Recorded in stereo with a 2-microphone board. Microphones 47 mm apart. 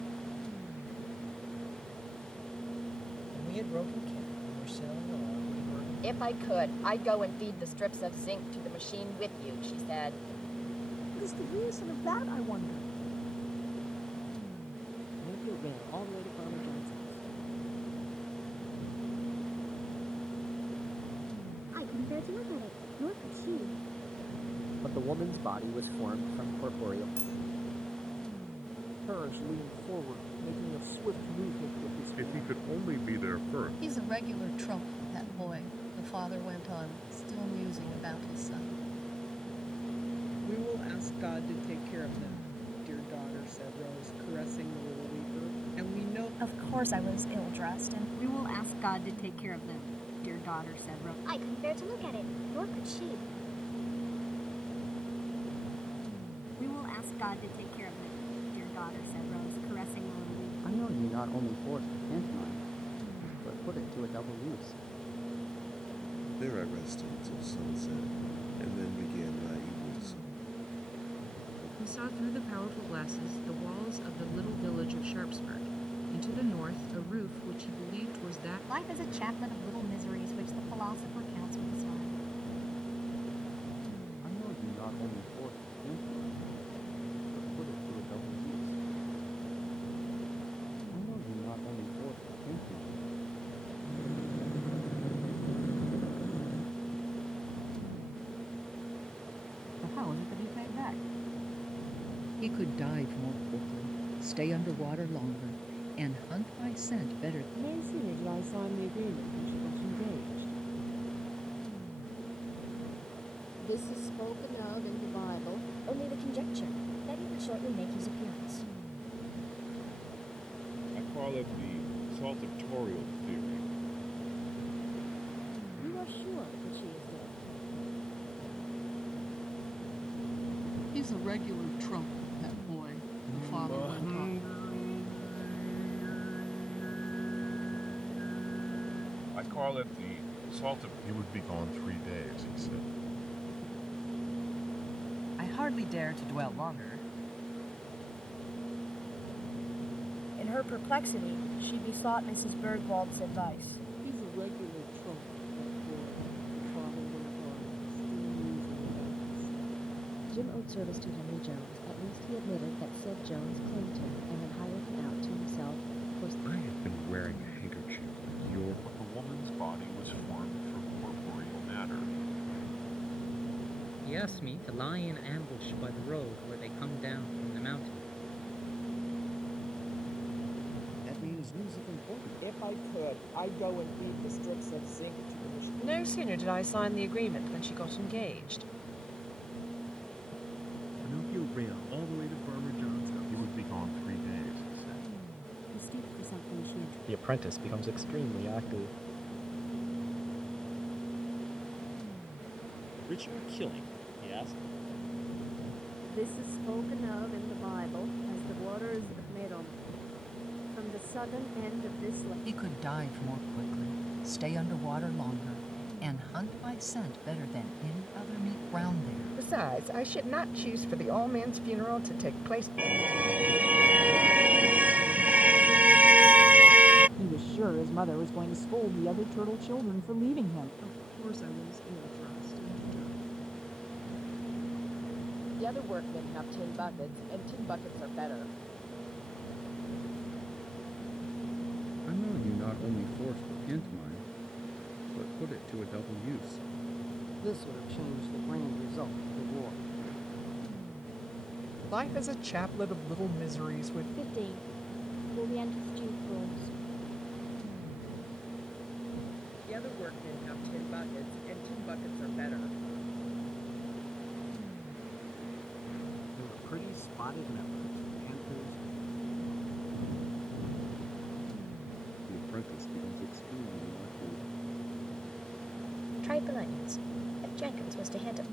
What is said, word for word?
And we had broken camp and were sailing along. We were... If I could, I'd go and feed the strips of zinc to the machine with you, she said. What is the reason of that, I wonder? Maybe it ran all the way to Farmer John's house. I couldn't bear to look at it, nor could she. But the woman's body was formed from corporeal. Parrish leaned forward, making a swift movement with his hand. If he could only be there first. He's a regular trump, that boy, the father went on, still musing about his son. We will ask God to take care of them, dear daughter, said Rose, caressing the little weeper. And we know... Of course I was ill-dressed, and... We will ask God to take care of them, dear daughter, said Rose. I couldn't bear to look at it, nor could she. We will ask God to take care of them, dear daughter, said Rose, caressing the little weeper. I know you not only forged the pantomime, but put it to a double use. There I rested until sunset, and then began my evening song. We saw through the powerful glasses the walls of the little village of Sharpsburg, and to the north a roof which he believed was that... Life is a chaplet of little miseries which the philosopher counts with a smile. I know you not only forged the pantomime, but put it to a double use. I know you not only forged the pantomime. How is it that he came back? He could dive more quickly, stay underwater longer, and hunt by scent better. Macy and I signed the agreement when she got engaged. This is spoken of in the Bible, only the conjecture that he would shortly make his appearance. I call it the saltatorial theory. You are sure that she is dead? He's a regular trump, that boy, the father went on. I call it the salt of... He would be gone three days, he said. I hardly dare to dwell longer. In her perplexity, she besought Missus Bergwald's advice. He's a regular trump, that boy, the father went on, still musing about his son. Jim owed service to Henry Jones. At least he admitted that Sid Jones claimed him and had hired him out to himself. For I have been wearing a handkerchief with your... The woman's body was formed from corporeal matter. He asked me to lie in ambush by the road where they come down from the mountain. That means news of importance. If I could, I'd go and feed the strips of zinc to the machine. No sooner did I sign the agreement than she got engaged. Pinocchio ran all the way to Farmer John's house. He would be gone three days, he said. For something she... The apprentice becomes extremely active. Ritual killing, he asked. This is spoken of in the Bible as the waters of Merom. From the southern end of this lake. He could dive more quickly, stay underwater longer, and hunt by scent better than any other meat ground there. Besides, I should not choose for the all-man's funeral to take place. He was sure his mother was going to scold the other turtle children for leaving him. Of course I was ill-dressed and dirty. The other workmen have tin buckets, and tin buckets are better. I know you not only forced the pantomime, but put it to a double use. This would have changed the grand result of the war. Life is a chaplet of little miseries with... Fifteen. Oriental stew rolls. The other workmen have tin buckets, and tin buckets are better. There were pretty spotted leopards, panthers. The apprentice becomes extremely lucky. Tried the onions. If Jenkins was to hint at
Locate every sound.
3.3 s a man speaking: 10° left (ahead or behind)
6.0 s a woman speaking: 25° left (ahead or behind)
11.2 s a woman speaking: 85° left
15.2 s a man speaking: 50° left (ahead or behind)
21.7 s a woman speaking: 70° right (ahead or behind)
24.8 s a man speaking: 50° right (ahead or behind)
27.2 s a bicycle bell: 60° left (ahead or behind)
29.1 s a woman speaking: 45° right (ahead or behind)
32.2 s a man speaking: 65° right (ahead or behind)
33.8 s a woman speaking: 10° right (ahead or behind)
40.5 s a woman speaking: 15° right (ahead or behind)
46.4 s a woman speaking: 50° right (ahead or behind)
48.2 s a woman speaking: 35° left (ahead or behind)
51.2 s a woman speaking: 15° right (ahead or behind)
56.6 s a woman speaking: 45° left (ahead or behind)
60.6 s a man speaking: 15° left (ahead or behind)
66.4 s a man speaking: 10° left (ahead or behind)
71.8 s a woman speaking: 20° right (ahead or behind)
78.7 s a woman speaking: 20° right (ahead or behind)
84.2 s a man speaking: 60° left (ahead or behind)
90.9 s a man speaking: 80° left
93.9 s breathing: 70° left (ahead or behind)
99.8 s a man speaking: 45° right (ahead or behind)
102.4 s a woman speaking: 15° right (ahead or behind)
107.5 s a woman speaking: 50° right (ahead or behind)
113.6 s a woman speaking: 85° left
115.9 s a woman speaking: 5° left (ahead or behind)
120.9 s a man speaking: 20° right (ahead or behind)
125.8 s a woman speaking: 40° left (ahead or behind)
130.9 s a woman speaking: 15° left (ahead or behind)
133.3 s singing: 35° left (ahead or behind)
139.3 s a man speaking: 15° right (ahead or behind)
141.1 s a man speaking: 5° right (ahead or behind)
145.4 s a man speaking: 5° left (ahead or behind)
150.4 s a woman speaking: 40° left (ahead or behind)
154.0 s a woman speaking: 45° right (ahead or behind)
160.3 s a woman speaking: 20° left (ahead or behind)
166.4 s a man speaking: 40° left (ahead or behind)
168.8 s a man speaking: 35° left (ahead or behind)
174.1 s a man speaking: 25° left (ahead or behind)
181.0 s a man speaking: 5° left (ahead or behind)
182.4 s a woman speaking: 65° left (ahead or behind)
185.8 s a woman speaking: 25° left (ahead or behind)
191.0 s a man speaking: 45° right (ahead or behind)
193.3 s a man speaking: 35° right (ahead or behind)
195.7 s a woman speaking: 45° left (ahead or behind)
197.1 s a man speaking: 25° right (ahead or behind)
203.1 s a man speaking: 5° right (ahead or behind)
206.1 s a woman speaking: 40° right (ahead or behind)
212.4 s a woman speaking: 5° right (ahead or behind)
219.4 s a woman speaking: 30° right (ahead or behind)
222.8 s a car horn: 30° right (ahead or behind)
227.2 s a woman speaking: 5° right (ahead or behind)
230.8 s a woman speaking: 15° left (ahead or behind)
235.6 s a woman speaking: 25° right (ahead or behind)
242.1 s a man speaking: 5° right (ahead or behind)
247.4 s a man speaking: 10° left (ahead or behind)
251.9 s a woman speaking: 5° left (ahead or behind)
254.2 s a woman speaking: 25° left (ahead or behind)
259.7 s a woman speaking: 30° left (ahead or behind)
266.4 s a man speaking: 65° left (ahead or behind)
272.3 s a man speaking: 75° left (ahead or behind)
276.2 s a woman speaking: 15° right (ahead or behind)